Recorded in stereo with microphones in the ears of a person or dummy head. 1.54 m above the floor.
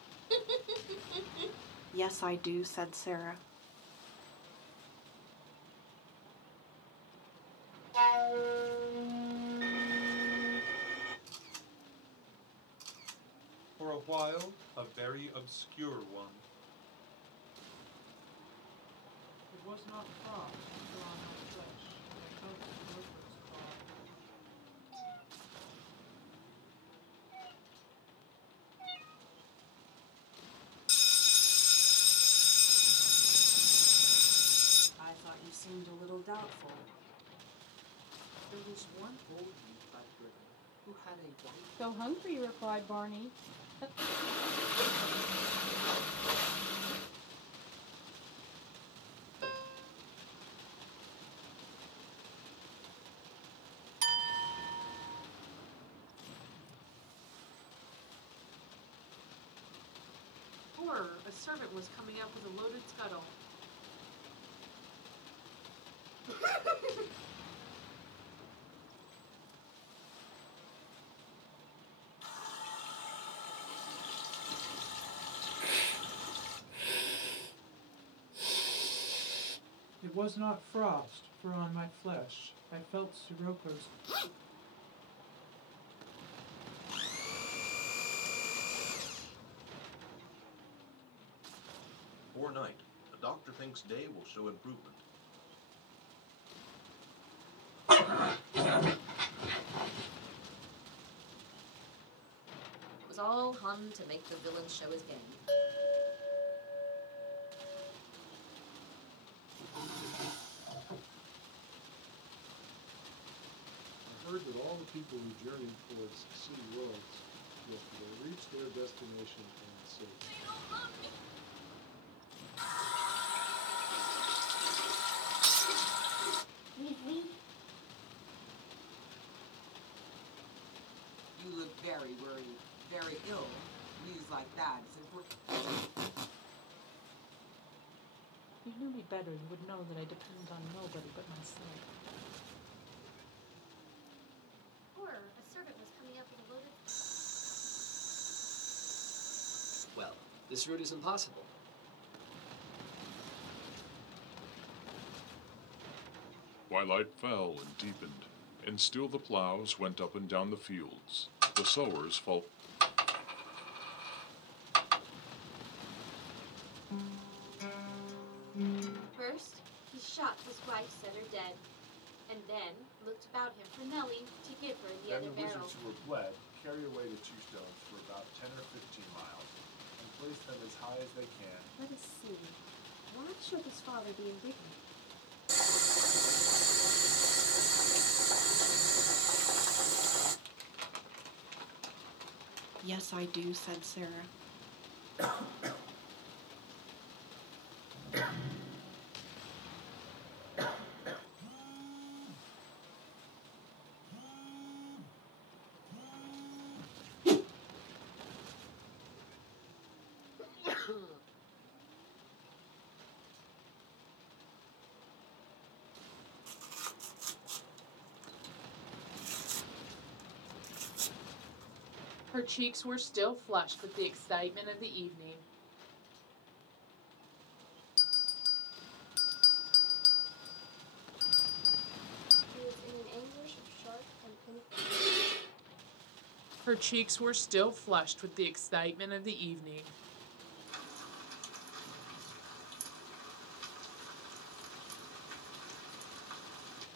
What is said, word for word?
Yes, I do, said Sarah. For a while, a very obscure one. It was not frost, drawn on flesh, but a coat of workman's cloth. I thought you seemed a little doubtful. There was one old youth I'd driven who had a white... So hungry, replied Barney. Horror! A servant was coming up with a loaded scuttle. It was not frost, for on my flesh I felt Siroco's. Poor night. The doctor thinks day will show improvement. It was all hum to make the villain show his game. I heard that all the people who journeyed towards City Roads yesterday reached their destination and safe. They don't love me. You look very worried, very ill. News like that is important. If you knew me better, you would know that I depend on nobody but myself. A servant was coming up with a loaded... Well, this route is impossible. Twilight fell and deepened, and still the plows went up and down the fields. The sowers fall... First, he shot his wife, set her dead, and then looked about him for Nellie to give her the then other the barrel. Then the wizards who were bled carry away the two stones for about ten or fifteen miles, and place them as high as they can. Let us see. Why should his father be indignant? Yes, I do, said Sarah. Her cheeks were still flushed with the excitement of the evening. She was in an anguish of sharp and painful. Her cheeks were still flushed with the excitement of the evening.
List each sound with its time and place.
0.3 s laughter: 65° right (ahead or behind), 1.2 m
1.9 s a woman speaking: 10° left (ahead or behind), 0.5 m
7.9 s a flute: 40° right (ahead or behind), 0.8 m
9.6 s a violin: 10° right (ahead or behind), 0.6 m
11.3 s a camera shutter: 85° right, 1.8 m
13.8 s a man speaking: 15° right (ahead or behind), 1.3 m
19.5 s a woman speaking: 25° right (ahead or behind), 1.7 m
24.9 s a cat meowing: 35° right (ahead or behind), 1.6 m
30.9 s a bell: 70° left (ahead or behind), 0.8 m
35.0 s a woman speaking: 45° right (ahead or behind), 1.7 m
38.5 s a woman speaking: 55° right (ahead or behind), 1.4 m
41.8 s a woman speaking: centre (ahead or behind), 0.5 m
44.0 s breathing: 10° left (ahead or behind), 0.9 m
49.4 s a piano: 70° right (ahead or behind), 0.8 m
54.0 s a clink: 40° right (ahead or behind), 1.5 m
60.8 s a woman speaking: 90° right, 1.3 m
66.3 s laughter: 40° right (ahead or behind), 1.2 m
72.2 s a running tap: 40° left (ahead or behind), 1.1 m
75.6 s a hiss: 60° right (ahead or behind), 2.5 m
80.0 s a woman speaking: 45° right (ahead or behind), 0.6 m
84.0 s a zipper: 25° left (ahead or behind), 0.6 m
86.9 s a blender: 40° left (ahead or behind), 0.5 m
92.3 s a man speaking: 85° left, 0.9 m
97.9 s a dog barking: 35° right (ahead or behind), 1.9 m
103.0 s a woman speaking: 80° right, 1.0 m
105.5 s a bell: 10° right (ahead or behind), 1.6 m
109.6 s a drawer: 70° right (ahead or behind), 2 m
114.1 s a man speaking: 80° right, 0.7 m
120.2 s crying: 75° right (ahead or behind), 1.9 m
122.6 s a running tap: 55° left (ahead or behind), 0.9 m
125.4 s breaking glass: 60° right (ahead or behind), 1.3 m
126.8 s a child speaking: 35° left (ahead or behind), 1.0 m
131.4 s a woman speaking: 80° right, 2 m
135.3 s tape being pulled: 15° right (ahead or behind), 0.8 m
138.7 s a woman speaking: 25° left (ahead or behind), 0.6 m
144.9 s a woman speaking: 80° right, 1.9 m
146.9 s boiling: 75° right (ahead or behind), 1.4 m
149.9 s a man speaking: 90° right, 1.5 m
156.7 s a man speaking: 55° left (ahead or behind), 0.6 m
161.4 s a dropped coin: 60° right (ahead or behind), 2 m
166.9 s a guitar: 45° left (ahead or behind), 0.8 m
169.2 s a woman speaking: 80° right, 1.6 m
175.1 s a man speaking: 15° right (ahead or behind), 1.4 m
181.8 s a woman speaking: 50° left (ahead or behind), 0.6 m
185.5 s boiling: 30° right (ahead or behind), 1.3 m
190.4 s crumpling: 45° right (ahead or behind), 0.7 m
192.8 s a woman speaking: 35° right (ahead or behind), 0.6 m
195.2 s a cough: 15° right (ahead or behind), 1.3 m
201.4 s a phone buzzing: 65° right (ahead or behind), 2 m
207.2 s a whoosh: 35° right (ahead or behind), 0.9 m
210.4 s a sneeze: 20° left (ahead or behind), 0.7 m
216.5 s tearing paper: 65° right (ahead or behind), 0.7 m
222.3 s a woman speaking: 20° right (ahead or behind), 0.8 m
228.0 s a bell: 60° left (ahead or behind), 0.6 m
232.5 s a woman speaking: 80° right, 1.9 m
234.7 s dishes clattering: 45° right (ahead or behind), 0.9 m
236.7 s a woman speaking: 60° right (ahead or behind), 0.5 m
240.7 s frying: 70° right (ahead or behind), 1.6 m